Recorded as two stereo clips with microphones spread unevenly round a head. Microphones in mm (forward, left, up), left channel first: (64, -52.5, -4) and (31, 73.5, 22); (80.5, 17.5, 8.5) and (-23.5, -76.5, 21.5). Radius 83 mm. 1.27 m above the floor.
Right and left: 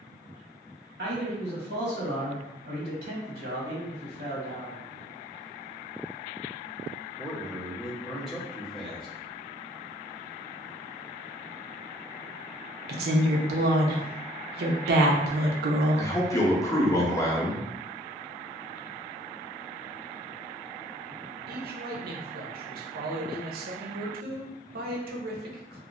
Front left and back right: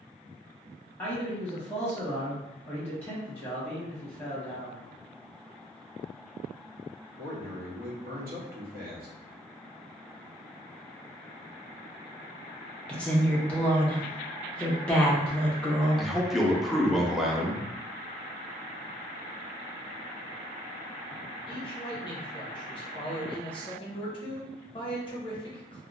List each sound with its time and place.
1.0 s a man speaking: 120° left, 1.3 m
7.2 s a man speaking: 160° right, 0.8 m
12.9 s a woman speaking: 125° left, 0.5 m
16.0 s a man speaking: 45° right, 0.6 m
21.5 s a man speaking: 105° left, 0.6 m